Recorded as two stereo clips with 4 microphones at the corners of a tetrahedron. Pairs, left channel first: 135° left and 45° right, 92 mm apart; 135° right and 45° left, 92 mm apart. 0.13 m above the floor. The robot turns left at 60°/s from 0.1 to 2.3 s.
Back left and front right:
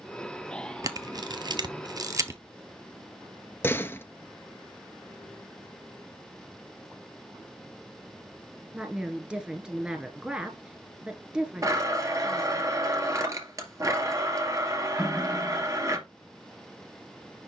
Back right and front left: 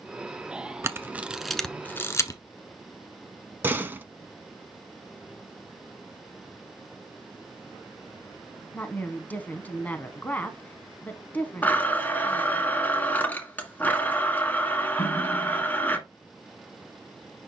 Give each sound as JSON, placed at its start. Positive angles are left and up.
{"t": 0.8, "sound": "a camera shutter", "azimuth_deg": -5, "distance_m": 0.9}
{"t": 3.6, "sound": "a door slam", "azimuth_deg": 95, "distance_m": 1.0}
{"t": 8.7, "sound": "a woman speaking", "azimuth_deg": -105, "distance_m": 1.1}
{"t": 11.6, "sound": "a blender", "azimuth_deg": -70, "distance_m": 1.9}
{"t": 15.0, "sound": "a running tap", "azimuth_deg": -130, "distance_m": 1.1}